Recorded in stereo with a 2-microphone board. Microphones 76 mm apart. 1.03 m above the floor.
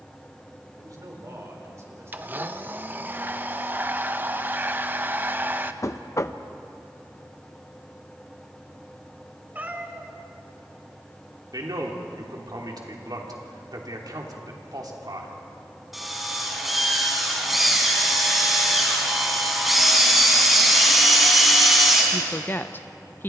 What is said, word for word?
They know you could call me to be blunt, that the accounts have been falsified. You forget.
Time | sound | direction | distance
0.8 | a man speaking | 55° right (ahead or behind) | 4 m
2.1 | a blender | 25° right (ahead or behind) | 0.8 m
5.8 | knocking | 40° left (ahead or behind) | 0.7 m
9.6 | a cat meowing | 25° right (ahead or behind) | 1.6 m
11.5 | a man speaking | 60° right (ahead or behind) | 3 m
15.9 | a drill | centre (ahead or behind) | 5.5 m
22.1 | a woman speaking | 30° left (ahead or behind) | 0.6 m